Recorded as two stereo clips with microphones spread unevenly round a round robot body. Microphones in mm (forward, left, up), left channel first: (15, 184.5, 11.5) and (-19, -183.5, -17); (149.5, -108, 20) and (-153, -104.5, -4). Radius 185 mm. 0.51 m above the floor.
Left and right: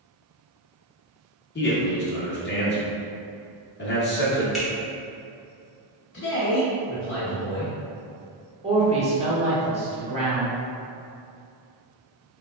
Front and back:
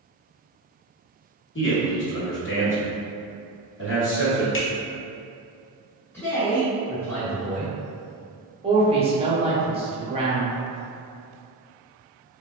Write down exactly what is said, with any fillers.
He at least understands me and has sense of "Today," replied the boy, "Orpheus fell lifeless to the ground."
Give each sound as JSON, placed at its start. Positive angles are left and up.
{"t": 1.6, "sound": "a man speaking", "azimuth_deg": 35, "distance_m": 1.0}
{"t": 4.5, "sound": "a finger snap", "azimuth_deg": -10, "distance_m": 0.8}
{"t": 6.1, "sound": "a man speaking", "azimuth_deg": 85, "distance_m": 0.9}
{"t": 8.6, "sound": "a man speaking", "azimuth_deg": -140, "distance_m": 1.0}